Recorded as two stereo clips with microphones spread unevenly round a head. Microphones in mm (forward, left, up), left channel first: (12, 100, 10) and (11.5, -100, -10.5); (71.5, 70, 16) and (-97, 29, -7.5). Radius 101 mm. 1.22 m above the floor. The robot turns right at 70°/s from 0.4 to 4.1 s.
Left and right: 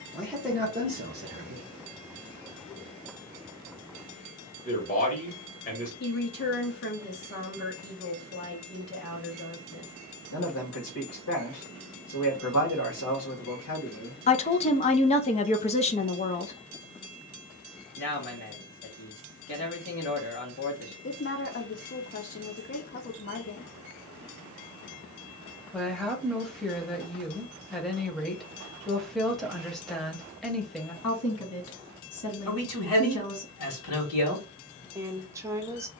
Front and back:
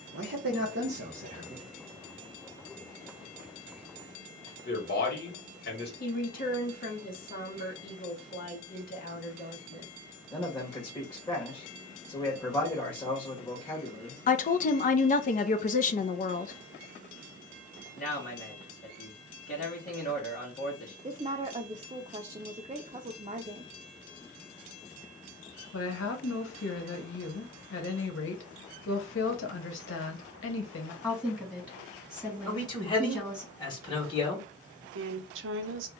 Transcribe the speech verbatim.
Why have they not done so, said Harry. Their body and this... He returned from his somber eagle flight into outer darkness. None of them could speak Spanish, so we had provided ourselves with a vocabulary. I told him I knew nothing of your position in the world. Now, my men, said he, get everything in order on board the ship. This matter of the soul question was a great puzzle to Margaret. But I have no fear that you, at any rate, will fail to understand anything. I'll think of it, said Are we too heavy? Asked Pinocchio. And Charles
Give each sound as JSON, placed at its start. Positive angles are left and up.
{"t": 0.1, "sound": "a man speaking", "azimuth_deg": 180, "distance_m": 1.0}
{"t": 4.7, "sound": "a man speaking", "azimuth_deg": 40, "distance_m": 1.7}
{"t": 6.0, "sound": "a woman speaking", "azimuth_deg": 50, "distance_m": 1.3}
{"t": 10.3, "sound": "a man speaking", "azimuth_deg": 85, "distance_m": 1.4}
{"t": 14.3, "sound": "a woman speaking", "azimuth_deg": 40, "distance_m": 0.6}
{"t": 17.9, "sound": "a man speaking", "azimuth_deg": 55, "distance_m": 1.4}
{"t": 21.0, "sound": "a woman speaking", "azimuth_deg": 135, "distance_m": 0.6}
{"t": 25.7, "sound": "a woman speaking", "azimuth_deg": 0, "distance_m": 1.0}
{"t": 31.0, "sound": "a woman speaking", "azimuth_deg": 95, "distance_m": 1.5}
{"t": 32.5, "sound": "a man speaking", "azimuth_deg": 85, "distance_m": 1.7}
{"t": 35.0, "sound": "a woman speaking", "azimuth_deg": -165, "distance_m": 0.6}